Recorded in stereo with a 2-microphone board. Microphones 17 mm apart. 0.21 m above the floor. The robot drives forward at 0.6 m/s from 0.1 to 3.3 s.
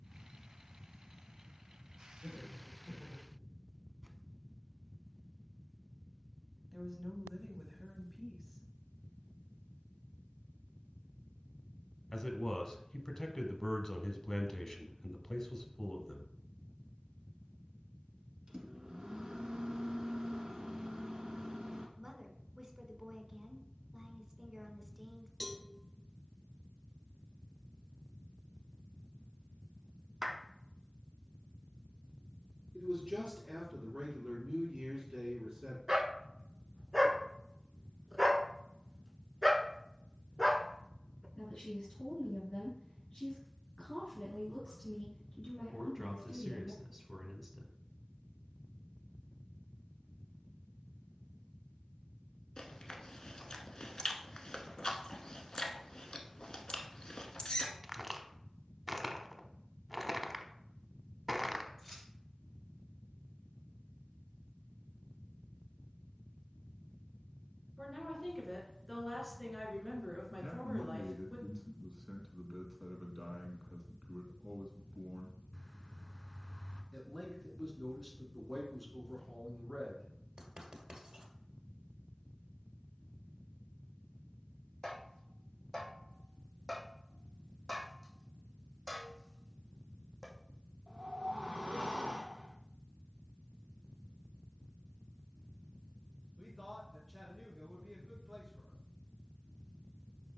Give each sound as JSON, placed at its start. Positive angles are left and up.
{"t": 2.2, "sound": "laughter", "side_deg": 40, "distance_m": 4.0}
{"t": 4.0, "sound": "tearing paper", "side_deg": -10, "distance_m": 0.9}
{"t": 6.7, "sound": "a woman speaking", "side_deg": -15, "distance_m": 1.4}
{"t": 12.1, "sound": "a man speaking", "side_deg": 30, "distance_m": 1.2}
{"t": 18.5, "sound": "a microwave", "side_deg": -60, "distance_m": 1.7}
{"t": 22.0, "sound": "a woman speaking", "side_deg": -40, "distance_m": 1.6}
{"t": 25.4, "sound": "a cowbell", "side_deg": -25, "distance_m": 0.9}
{"t": 30.2, "sound": "a clap", "side_deg": -45, "distance_m": 1.4}
{"t": 32.7, "sound": "a man speaking", "side_deg": -55, "distance_m": 3.0}
{"t": 35.9, "sound": "a dog barking", "side_deg": -40, "distance_m": 1.0}
{"t": 41.4, "sound": "a woman speaking", "side_deg": 60, "distance_m": 3.0}
{"t": 45.7, "sound": "a man speaking", "side_deg": -15, "distance_m": 1.3}
{"t": 52.6, "sound": "chewing", "side_deg": 50, "distance_m": 1.0}
{"t": 57.8, "sound": "a crack", "side_deg": 0, "distance_m": 0.9}
{"t": 61.8, "sound": "keys jangling", "side_deg": 10, "distance_m": 3.0}
{"t": 67.8, "sound": "a woman speaking", "side_deg": 0, "distance_m": 3.0}
{"t": 70.4, "sound": "a man speaking", "side_deg": -45, "distance_m": 2.0}
{"t": 75.5, "sound": "a bird", "side_deg": 60, "distance_m": 1.1}
{"t": 76.9, "sound": "a man speaking", "side_deg": 40, "distance_m": 2.5}
{"t": 80.4, "sound": "writing", "side_deg": -55, "distance_m": 1.8}
{"t": 84.8, "sound": "tapping", "side_deg": 45, "distance_m": 2.5}
{"t": 90.9, "sound": "a whoosh", "side_deg": -90, "distance_m": 1.2}
{"t": 96.4, "sound": "a man speaking", "side_deg": -30, "distance_m": 1.8}